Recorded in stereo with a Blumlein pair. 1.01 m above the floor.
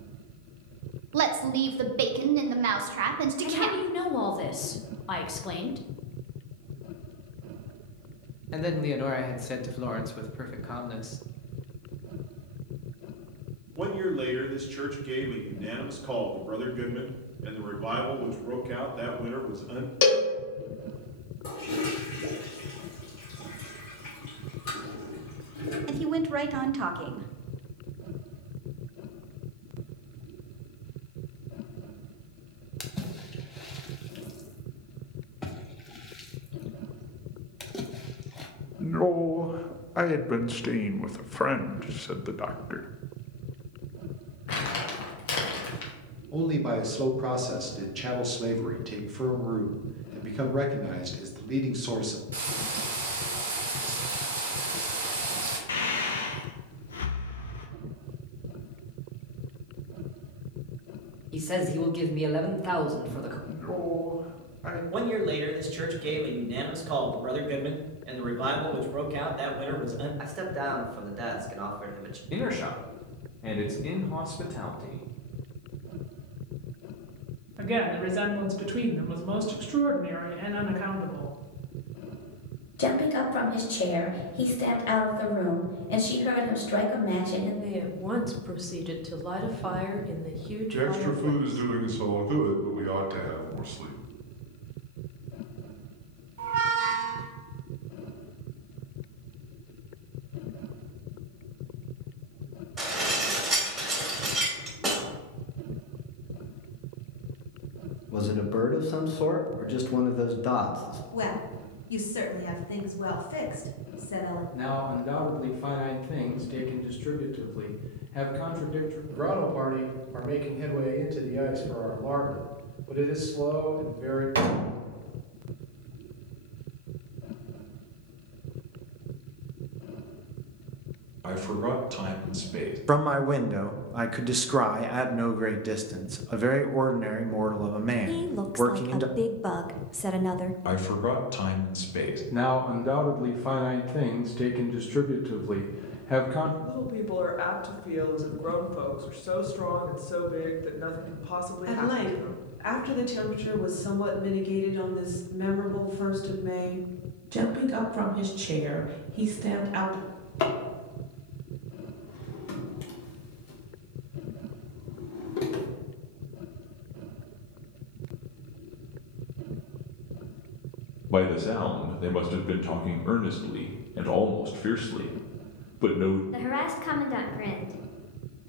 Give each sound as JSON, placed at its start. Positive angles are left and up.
{"t": 1.1, "sound": "a woman speaking", "azimuth_deg": -55, "distance_m": 0.6}
{"t": 3.4, "sound": "a woman speaking", "azimuth_deg": 30, "distance_m": 0.8}
{"t": 8.5, "sound": "a man speaking", "azimuth_deg": 20, "distance_m": 0.8}
{"t": 13.8, "sound": "a man speaking", "azimuth_deg": -10, "distance_m": 1.5}
{"t": 20.0, "sound": "a cowbell", "azimuth_deg": 50, "distance_m": 1.1}
{"t": 21.4, "sound": "a toilet flushing", "azimuth_deg": 50, "distance_m": 2.0}
{"t": 25.9, "sound": "a woman speaking", "azimuth_deg": -35, "distance_m": 0.6}
{"t": 32.8, "sound": "a splash", "azimuth_deg": 10, "distance_m": 0.6}
{"t": 38.8, "sound": "a man speaking", "azimuth_deg": 10, "distance_m": 0.5}
{"t": 44.5, "sound": "crumpling", "azimuth_deg": 50, "distance_m": 1.1}
{"t": 46.3, "sound": "a man speaking", "azimuth_deg": -15, "distance_m": 1.2}
{"t": 52.3, "sound": "frying", "azimuth_deg": -65, "distance_m": 0.9}
{"t": 55.7, "sound": "breathing", "azimuth_deg": 70, "distance_m": 0.6}
{"t": 61.3, "sound": "a man speaking", "azimuth_deg": 10, "distance_m": 1.3}
{"t": 63.5, "sound": "a man speaking", "azimuth_deg": 20, "distance_m": 1.3}
{"t": 64.9, "sound": "a man speaking", "azimuth_deg": -35, "distance_m": 1.4}
{"t": 70.2, "sound": "a man speaking", "azimuth_deg": -25, "distance_m": 1.3}
{"t": 72.3, "sound": "a man speaking", "azimuth_deg": 25, "distance_m": 0.8}
{"t": 77.6, "sound": "a woman speaking", "azimuth_deg": -20, "distance_m": 1.0}
{"t": 82.8, "sound": "a woman speaking", "azimuth_deg": 60, "distance_m": 1.7}
{"t": 87.6, "sound": "a woman speaking", "azimuth_deg": -5, "distance_m": 1.0}
{"t": 90.7, "sound": "a man speaking", "azimuth_deg": -50, "distance_m": 1.0}
{"t": 96.4, "sound": "a squeak", "azimuth_deg": -55, "distance_m": 0.6}
{"t": 102.8, "sound": "dishes clattering", "azimuth_deg": -10, "distance_m": 1.8}
{"t": 108.1, "sound": "a man speaking", "azimuth_deg": 40, "distance_m": 0.8}
{"t": 111.1, "sound": "a woman speaking", "azimuth_deg": 70, "distance_m": 0.9}
{"t": 114.5, "sound": "a man speaking", "azimuth_deg": 40, "distance_m": 0.9}
{"t": 119.1, "sound": "a man speaking", "azimuth_deg": -15, "distance_m": 1.8}
{"t": 124.3, "sound": "a door slam", "azimuth_deg": -65, "distance_m": 0.9}
{"t": 131.2, "sound": "a man speaking", "azimuth_deg": -30, "distance_m": 1.3}
{"t": 132.9, "sound": "a man speaking", "azimuth_deg": -15, "distance_m": 0.6}
{"t": 138.1, "sound": "a woman speaking", "azimuth_deg": 0, "distance_m": 0.5}
{"t": 140.7, "sound": "a man speaking", "azimuth_deg": 60, "distance_m": 0.8}
{"t": 142.3, "sound": "a man speaking", "azimuth_deg": 10, "distance_m": 0.7}
{"t": 146.6, "sound": "a woman speaking", "azimuth_deg": 50, "distance_m": 1.0}
{"t": 151.7, "sound": "a woman speaking", "azimuth_deg": 60, "distance_m": 1.1}
{"t": 157.3, "sound": "a woman speaking", "azimuth_deg": -45, "distance_m": 1.3}
{"t": 159.9, "sound": "a drawer", "azimuth_deg": 50, "distance_m": 1.0}
{"t": 171.1, "sound": "a man speaking", "azimuth_deg": 40, "distance_m": 0.6}
{"t": 176.3, "sound": "a woman speaking", "azimuth_deg": 40, "distance_m": 0.9}